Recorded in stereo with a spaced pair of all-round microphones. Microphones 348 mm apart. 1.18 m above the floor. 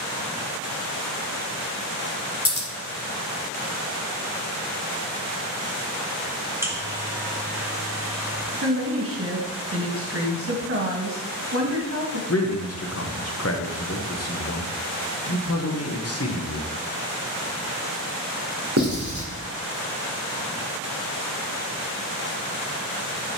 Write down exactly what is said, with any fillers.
The lady shift in extreme surprise wondered how to... Really, Mister Collins, cried Elizabeth, you puzzle me exceedingly.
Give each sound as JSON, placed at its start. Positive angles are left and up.
{"t": 2.5, "sound": "scissors", "side_deg": 40, "distance_m": 1.5}
{"t": 6.6, "sound": "a buzzer", "side_deg": -5, "distance_m": 1.0}
{"t": 8.6, "sound": "a woman speaking", "side_deg": -40, "distance_m": 1.5}
{"t": 12.3, "sound": "a man speaking", "side_deg": 45, "distance_m": 1.0}
{"t": 18.8, "sound": "writing", "side_deg": -45, "distance_m": 2.5}